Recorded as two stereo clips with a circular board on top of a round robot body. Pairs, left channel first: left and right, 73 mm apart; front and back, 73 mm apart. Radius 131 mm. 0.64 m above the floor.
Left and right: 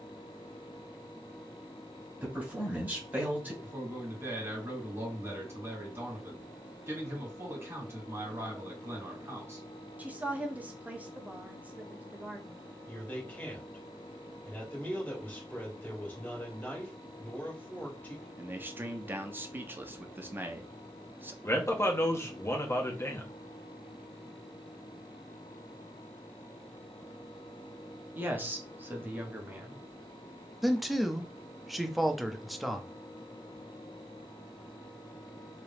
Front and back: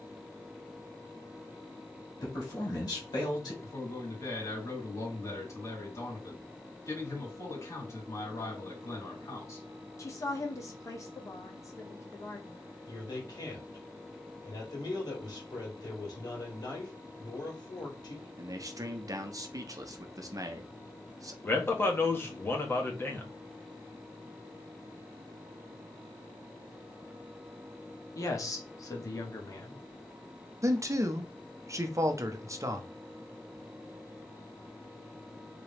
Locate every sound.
2.2 s a man speaking: 25° right, 2.5 m
3.6 s a man speaking: 40° right, 3 m
10.0 s a woman speaking: 25° right, 1.4 m
12.9 s a man speaking: 25° left, 2.5 m
18.4 s a man speaking: 150° right, 0.9 m
21.4 s a man speaking: 50° left, 1.5 m
28.1 s a man speaking: 30° right, 1.3 m
30.6 s a man speaking: straight behind, 0.9 m